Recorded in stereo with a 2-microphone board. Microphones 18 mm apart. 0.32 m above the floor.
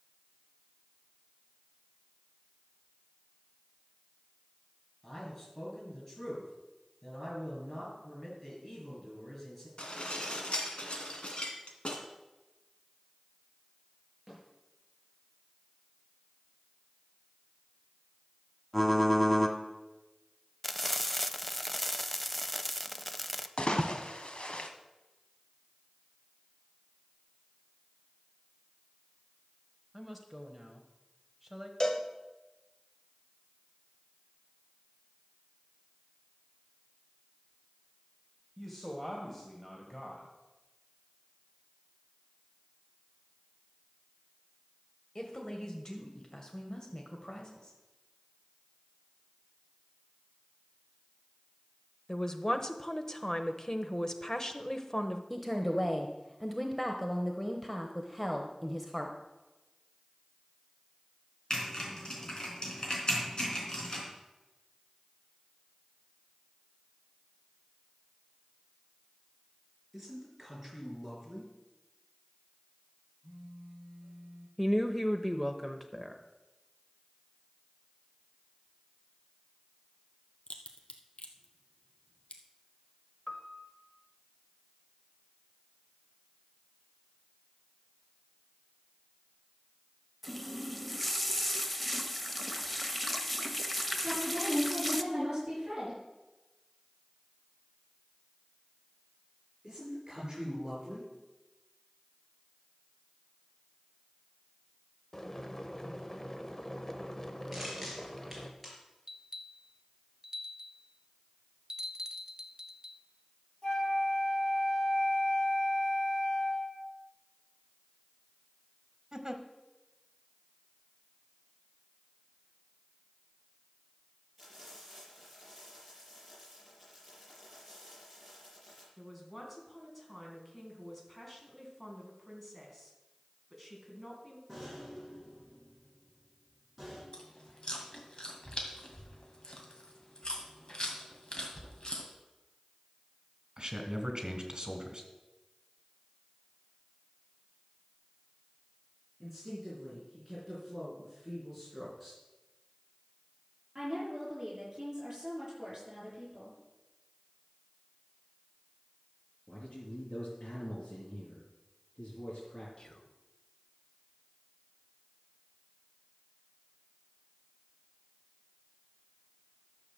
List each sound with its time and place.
5.0 s a man speaking: 20° left (ahead or behind), 6.5 m
9.8 s dishes clattering: 65° left (ahead or behind), 1.9 m
14.3 s a snare drum: 5° right (ahead or behind), 7 m
18.7 s typing on a keyboard: 10° left (ahead or behind), 1.4 m
20.6 s frying: 5° left (ahead or behind), 0.6 m
23.6 s a splash: 65° left (ahead or behind), 1.2 m
29.9 s a woman speaking: 5° right (ahead or behind), 1.2 m
31.8 s a cowbell: 35° left (ahead or behind), 1.4 m
38.6 s a man speaking: 5° left (ahead or behind), 1.9 m
45.1 s a woman speaking: 35° left (ahead or behind), 1.8 m
52.1 s a man speaking: 25° left (ahead or behind), 1.0 m
55.3 s a woman speaking: 5° left (ahead or behind), 1.0 m
61.5 s typing on a keyboard: 40° left (ahead or behind), 3.5 m
69.9 s a man speaking: centre (ahead or behind), 4.5 m
73.2 s a phone buzzing: 35° left (ahead or behind), 5 m
74.6 s a woman speaking: 5° left (ahead or behind), 0.8 m
80.5 s a crack: 80° left, 1.7 m
83.3 s a piano: 25° left (ahead or behind), 1.4 m
90.2 s a running tap: centre (ahead or behind), 0.8 m
94.0 s a woman speaking: 15° right (ahead or behind), 5.5 m
99.6 s a man speaking: 25° right (ahead or behind), 7 m
105.1 s boiling: 20° left (ahead or behind), 1.1 m
107.5 s crushing: 5° left (ahead or behind), 4 m
109.1 s a bell: 35° right (ahead or behind), 1.0 m
113.6 s a flute: 35° left (ahead or behind), 3.5 m
119.1 s a giggle: 35° right (ahead or behind), 1.2 m
124.4 s frying: centre (ahead or behind), 7.5 m
129.0 s a man speaking: 5° left (ahead or behind), 3.5 m
134.5 s a rattle: centre (ahead or behind), 6.5 m
137.1 s chewing: 45° left (ahead or behind), 2 m
143.6 s a man speaking: 40° right (ahead or behind), 1.9 m
149.2 s a woman speaking: 5° left (ahead or behind), 3.5 m
153.8 s a woman speaking: 20° right (ahead or behind), 7.5 m
159.5 s a man speaking: 75° left (ahead or behind), 4.5 m
162.8 s whispering: 35° left (ahead or behind), 1.2 m